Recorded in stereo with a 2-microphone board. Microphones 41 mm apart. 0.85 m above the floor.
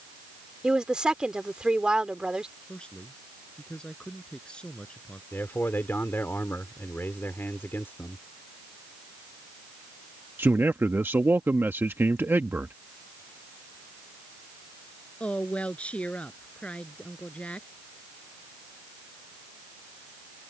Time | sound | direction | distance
0.6 | a woman speaking | 25° right (ahead or behind) | ?
2.7 | a man speaking | 20° left (ahead or behind) | ?
5.3 | a man speaking | 65° left (ahead or behind) | ?
10.4 | a man speaking | 70° right (ahead or behind) | ?
15.2 | a woman speaking | 30° left (ahead or behind) | ?